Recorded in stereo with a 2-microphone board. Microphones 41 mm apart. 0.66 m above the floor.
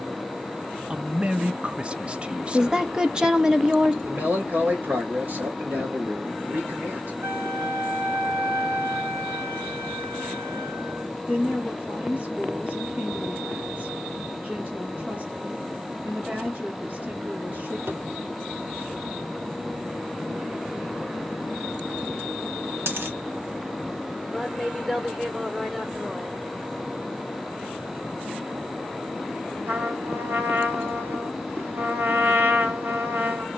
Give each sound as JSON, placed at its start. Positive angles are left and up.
{"t": 0.9, "sound": "a man speaking", "side_deg": -25, "distance_m": 0.5}
{"t": 2.5, "sound": "a woman speaking", "side_deg": -20, "distance_m": 0.6}
{"t": 4.0, "sound": "a man speaking", "side_deg": -55, "distance_m": 3.0}
{"t": 7.2, "sound": "a flute", "side_deg": -80, "distance_m": 2.0}
{"t": 11.3, "sound": "a woman speaking", "side_deg": -40, "distance_m": 2.5}
{"t": 17.9, "sound": "a thud", "side_deg": -80, "distance_m": 3.0}
{"t": 22.9, "sound": "a dropped coin", "side_deg": -65, "distance_m": 1.3}
{"t": 24.3, "sound": "a woman speaking", "side_deg": -5, "distance_m": 2.5}
{"t": 29.7, "sound": "a trumpet", "side_deg": -65, "distance_m": 1.9}